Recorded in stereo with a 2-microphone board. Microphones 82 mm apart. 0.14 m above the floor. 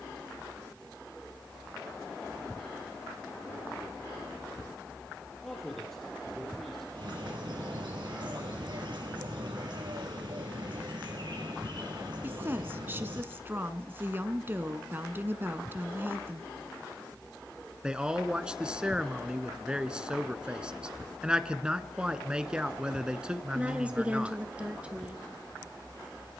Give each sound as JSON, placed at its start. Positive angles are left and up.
{"t": 5.4, "sound": "a man speaking", "side_deg": 5, "distance_m": 3.0}
{"t": 7.0, "sound": "a bird", "side_deg": -65, "distance_m": 3.5}
{"t": 12.2, "sound": "a woman speaking", "side_deg": -25, "distance_m": 1.1}
{"t": 17.8, "sound": "a man speaking", "side_deg": -10, "distance_m": 1.3}
{"t": 23.6, "sound": "a woman speaking", "side_deg": -15, "distance_m": 1.9}